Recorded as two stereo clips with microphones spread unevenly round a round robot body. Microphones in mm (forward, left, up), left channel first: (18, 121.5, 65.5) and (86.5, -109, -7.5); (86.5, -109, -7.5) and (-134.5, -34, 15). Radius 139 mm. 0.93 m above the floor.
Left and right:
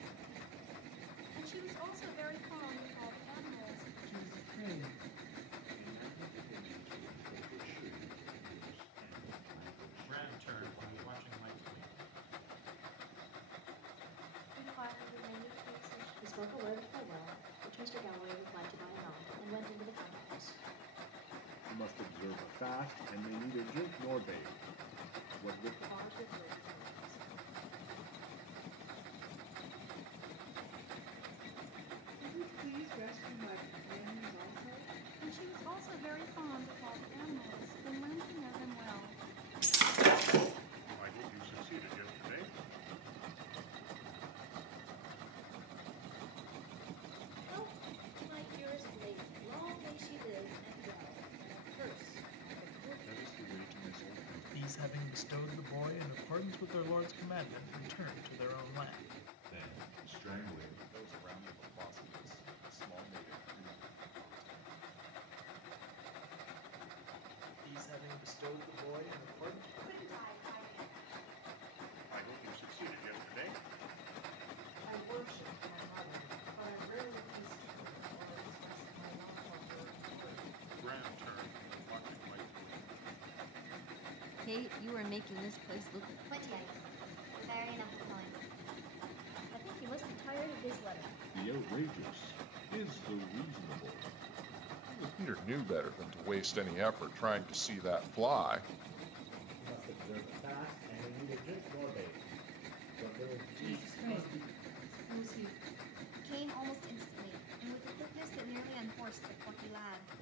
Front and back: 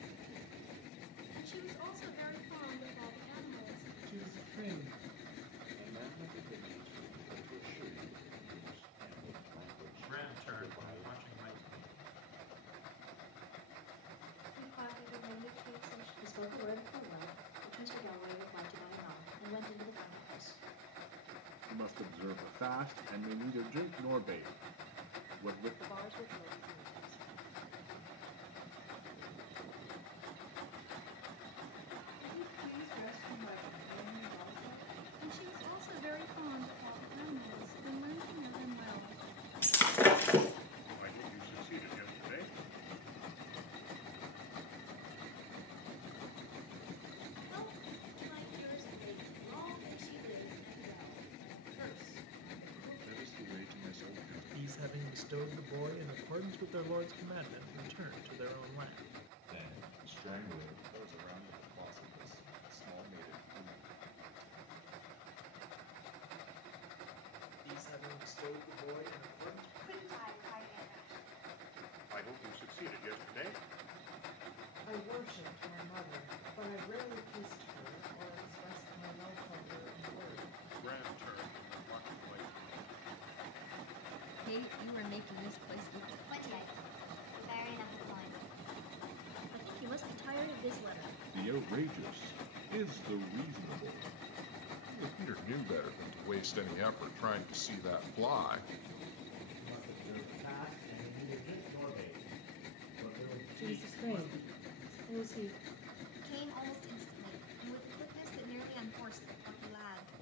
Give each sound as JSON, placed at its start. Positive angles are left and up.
{"t": 1.4, "sound": "a woman speaking", "azimuth_deg": -60, "distance_m": 3.0}
{"t": 4.1, "sound": "a woman speaking", "azimuth_deg": -145, "distance_m": 2.0}
{"t": 5.8, "sound": "a man speaking", "azimuth_deg": -130, "distance_m": 2.5}
{"t": 10.1, "sound": "a man speaking", "azimuth_deg": -25, "distance_m": 5.5}
{"t": 14.6, "sound": "a woman speaking", "azimuth_deg": -75, "distance_m": 6.0}
{"t": 16.2, "sound": "a woman speaking", "azimuth_deg": -50, "distance_m": 3.5}
{"t": 21.7, "sound": "a man speaking", "azimuth_deg": 180, "distance_m": 0.9}
{"t": 25.8, "sound": "a woman speaking", "azimuth_deg": -85, "distance_m": 2.5}
{"t": 32.2, "sound": "a woman speaking", "azimuth_deg": -15, "distance_m": 3.0}
{"t": 35.2, "sound": "a woman speaking", "azimuth_deg": -150, "distance_m": 2.0}
{"t": 39.6, "sound": "breaking glass", "azimuth_deg": -100, "distance_m": 3.0}
{"t": 41.0, "sound": "a man speaking", "azimuth_deg": -55, "distance_m": 2.0}
{"t": 47.4, "sound": "a woman speaking", "azimuth_deg": -20, "distance_m": 4.0}
{"t": 53.0, "sound": "a man speaking", "azimuth_deg": -155, "distance_m": 1.8}
{"t": 54.5, "sound": "a man speaking", "azimuth_deg": 115, "distance_m": 0.6}
{"t": 59.5, "sound": "a man speaking", "azimuth_deg": -130, "distance_m": 3.5}
{"t": 60.9, "sound": "a man speaking", "azimuth_deg": -155, "distance_m": 1.8}
{"t": 67.6, "sound": "a man speaking", "azimuth_deg": -60, "distance_m": 4.0}
{"t": 69.8, "sound": "a woman speaking", "azimuth_deg": -110, "distance_m": 7.5}
{"t": 72.1, "sound": "a man speaking", "azimuth_deg": -100, "distance_m": 2.5}
{"t": 74.9, "sound": "a woman speaking", "azimuth_deg": -85, "distance_m": 4.0}
{"t": 80.8, "sound": "a man speaking", "azimuth_deg": -50, "distance_m": 1.7}
{"t": 84.5, "sound": "a woman speaking", "azimuth_deg": 5, "distance_m": 1.1}
{"t": 86.3, "sound": "a woman speaking", "azimuth_deg": -30, "distance_m": 4.0}
{"t": 89.5, "sound": "a woman speaking", "azimuth_deg": -165, "distance_m": 1.4}
{"t": 91.3, "sound": "a man speaking", "azimuth_deg": -175, "distance_m": 0.8}
{"t": 95.2, "sound": "a man speaking", "azimuth_deg": 10, "distance_m": 0.7}
{"t": 99.6, "sound": "a man speaking", "azimuth_deg": -20, "distance_m": 4.5}
{"t": 103.6, "sound": "a woman speaking", "azimuth_deg": -100, "distance_m": 3.0}
{"t": 106.1, "sound": "a woman speaking", "azimuth_deg": -25, "distance_m": 2.5}